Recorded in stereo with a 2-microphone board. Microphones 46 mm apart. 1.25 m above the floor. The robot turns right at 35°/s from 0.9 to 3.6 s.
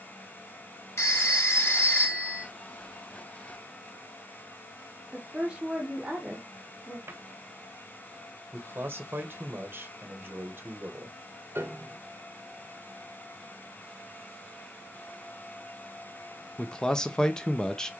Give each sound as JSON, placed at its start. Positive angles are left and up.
{"t": 1.0, "sound": "a phone ringing", "azimuth_deg": 105, "distance_m": 1.4}
{"t": 5.1, "sound": "a woman speaking", "side_deg": -20, "distance_m": 1.3}
{"t": 7.1, "sound": "a cupboard door", "side_deg": -55, "distance_m": 1.0}
{"t": 8.5, "sound": "a man speaking", "side_deg": -50, "distance_m": 1.0}
{"t": 11.6, "sound": "a piano", "side_deg": -60, "distance_m": 0.8}
{"t": 16.6, "sound": "a man speaking", "side_deg": 15, "distance_m": 0.6}